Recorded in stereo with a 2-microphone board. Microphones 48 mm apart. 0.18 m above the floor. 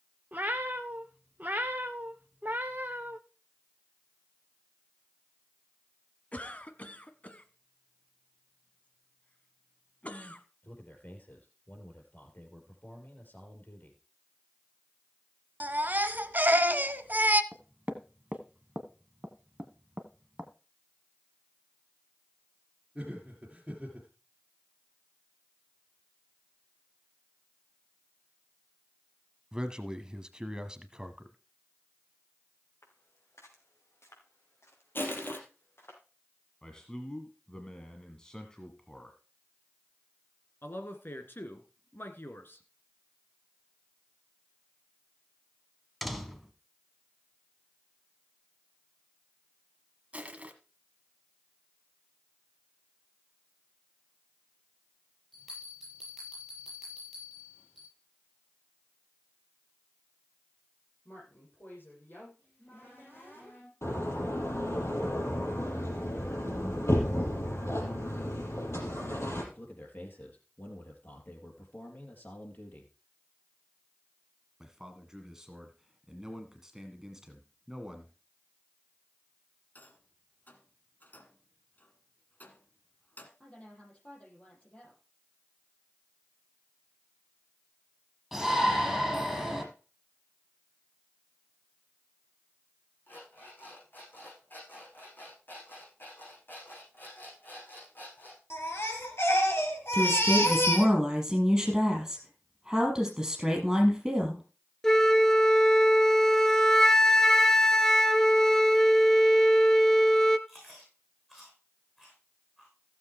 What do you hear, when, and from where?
0.3 s a cat meowing: 40° right (ahead or behind), 1.3 m
6.3 s a cough: 35° left (ahead or behind), 1.1 m
10.6 s a man speaking: 45° left (ahead or behind), 4 m
15.6 s a baby crying: 40° right (ahead or behind), 0.7 m
17.5 s knocking: 30° right (ahead or behind), 1.3 m
22.9 s laughter: 15° right (ahead or behind), 2.5 m
29.5 s a man speaking: 20° right (ahead or behind), 1.0 m
32.8 s footsteps: 75° left (ahead or behind), 4 m; by 36.0 s 60° left (ahead or behind), 5.5 m
35.0 s crushing: 50° left (ahead or behind), 2.5 m
36.6 s a man speaking: 15° left (ahead or behind), 1.4 m
40.6 s a man speaking: 55° left (ahead or behind), 2.0 m
46.0 s a door slam: centre (ahead or behind), 1.1 m
50.1 s crushing: 30° right (ahead or behind), 1.5 m
55.3 s a bell: centre (ahead or behind), 8 m
61.0 s a woman speaking: 50° left (ahead or behind), 8 m
62.4 s a cupboard door: 50° left (ahead or behind), 8 m
63.8 s a door slam: 75° left (ahead or behind), 4 m
69.5 s a man speaking: 50° left (ahead or behind), 3.5 m
74.6 s a man speaking: 10° right (ahead or behind), 1.7 m
79.8 s a rattle: 40° left (ahead or behind), 1.5 m
83.4 s a woman speaking: 25° left (ahead or behind), 6 m
88.3 s a shout: centre (ahead or behind), 6 m
93.1 s an alarm clock: 45° left (ahead or behind), 7 m
98.5 s a baby crying: 65° left (ahead or behind), 2.5 m
99.9 s a woman speaking: 10° right (ahead or behind), 4.5 m
104.8 s a flute: 10° left (ahead or behind), 0.7 m
110.5 s chewing: 5° left (ahead or behind), 7 m